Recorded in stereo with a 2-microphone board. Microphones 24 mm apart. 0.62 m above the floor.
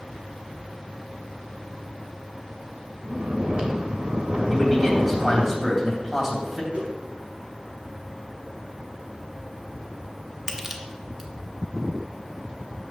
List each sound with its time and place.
3.0 s snoring: 50° right (ahead or behind), 1.6 m
4.5 s a man speaking: centre (ahead or behind), 2.5 m
6.7 s a whoosh: 65° right (ahead or behind), 3.5 m
10.5 s crushing: 20° right (ahead or behind), 1.0 m